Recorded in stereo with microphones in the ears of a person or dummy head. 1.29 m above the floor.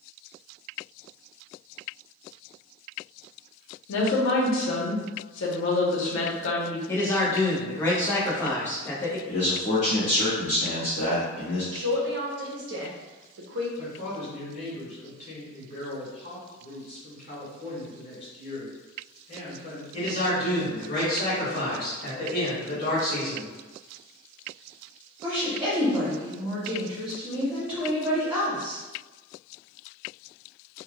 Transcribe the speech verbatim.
Never mind, son, said one of the Sven kindly. It is our doom, a great sacrifice. That they... It is a fortunate circumstance that, in this... Shortly after his death, the Queen... My father's new neighbors obtained a barrel of hop roots from California the next year. And when... It is our doom, a great sacrifice, at the end of the dark season. Why should anybody be more dangerous to me than to anybody else?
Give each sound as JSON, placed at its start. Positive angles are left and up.
{"t": 3.9, "sound": "a woman speaking", "side_deg": 80, "distance_m": 0.8}
{"t": 6.9, "sound": "a man speaking", "side_deg": 10, "distance_m": 0.6}
{"t": 9.3, "sound": "a man speaking", "side_deg": 35, "distance_m": 0.8}
{"t": 11.7, "sound": "a man speaking", "side_deg": -75, "distance_m": 0.7}
{"t": 13.8, "sound": "a woman speaking", "side_deg": 50, "distance_m": 1.7}
{"t": 19.9, "sound": "a man speaking", "side_deg": 50, "distance_m": 1.6}
{"t": 25.2, "sound": "a woman speaking", "side_deg": -15, "distance_m": 1.4}